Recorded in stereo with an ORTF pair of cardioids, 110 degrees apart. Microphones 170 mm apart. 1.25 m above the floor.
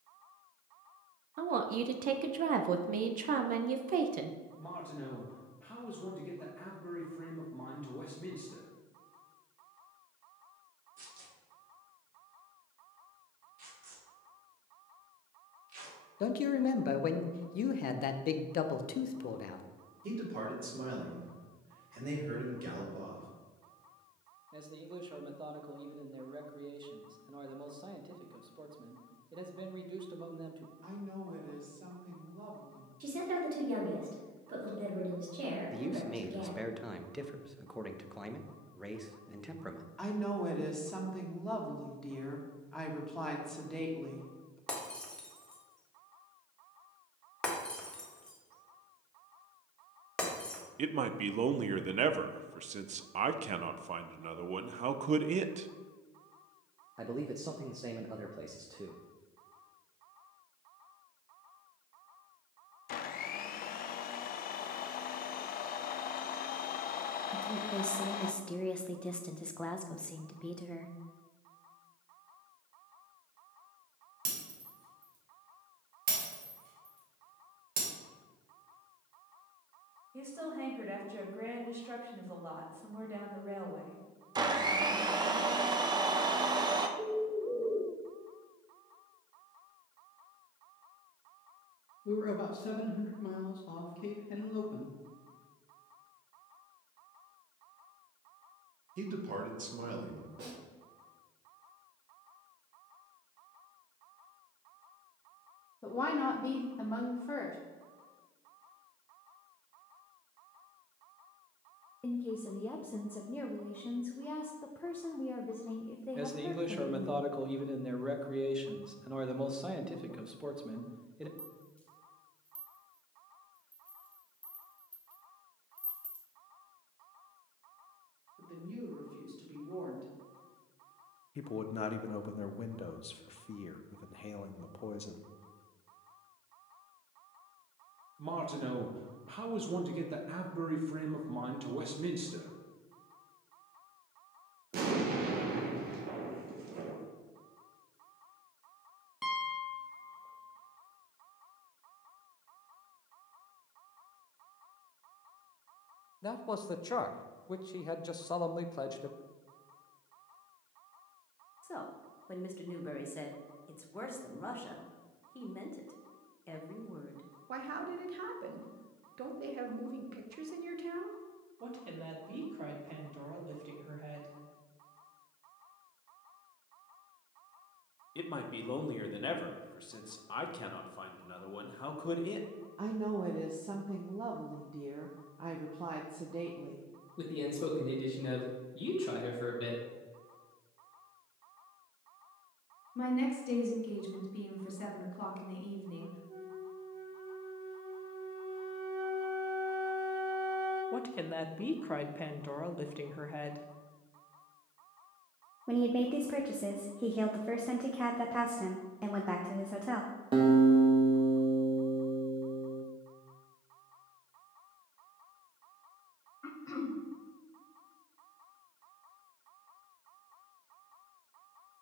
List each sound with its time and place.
1.4 s a woman speaking: 50° right, 0.7 m
4.6 s a man speaking: 10° left, 1.6 m
11.0 s tearing paper: 50° right, 2.5 m
16.2 s a man speaking: 55° left, 0.8 m
20.0 s a man speaking: 55° right, 2.5 m
24.5 s a man speaking: 25° right, 1.1 m
30.8 s a woman speaking: 55° right, 2.5 m
33.0 s a woman speaking: 50° right, 3 m
35.7 s a man speaking: straight ahead, 0.9 m
40.0 s a woman speaking: 5° left, 1.8 m
44.7 s breaking glass: 5° left, 1.7 m
50.8 s a man speaking: 45° right, 0.6 m
57.0 s a man speaking: 20° right, 0.6 m
62.9 s a blender: 55° left, 0.5 m
67.3 s a woman speaking: 5° left, 0.9 m
74.2 s breaking glass: 60° right, 3 m
80.1 s a woman speaking: 15° right, 2.5 m
84.3 s a blender: 25° right, 0.8 m
87.0 s a bird: 15° right, 2 m
92.0 s a man speaking: 55° left, 1.3 m
99.0 s a man speaking: 50° right, 1.6 m
100.4 s a snare drum: 70° right, 3 m
105.8 s a woman speaking: 20° left, 1.0 m
112.0 s a woman speaking: 10° left, 0.8 m
116.2 s a man speaking: 5° right, 1.1 m
121.4 s a rattle: 10° left, 1.1 m
128.4 s a woman speaking: 60° right, 2.5 m
131.3 s a man speaking: 40° left, 0.7 m
138.2 s a man speaking: 35° right, 0.9 m
144.7 s an explosion: 60° right, 1.4 m
149.2 s a piano: straight ahead, 1.0 m
156.2 s a man speaking: 25° left, 0.6 m
161.6 s a woman speaking: 15° left, 1.2 m
167.5 s a woman speaking: 65° right, 1.2 m
171.6 s a woman speaking: 40° right, 2.5 m
178.2 s a man speaking: 25° left, 1.0 m
182.8 s a woman speaking: 30° right, 0.8 m
187.2 s a man speaking: 30° left, 1.5 m
192.9 s a woman speaking: 60° left, 2.5 m
196.3 s a flute: 55° right, 3 m
200.9 s a woman speaking: 10° left, 0.7 m
205.7 s a woman speaking: 5° right, 0.9 m
210.3 s a guitar: 30° right, 1.2 m
216.4 s throat clearing: 20° left, 1.0 m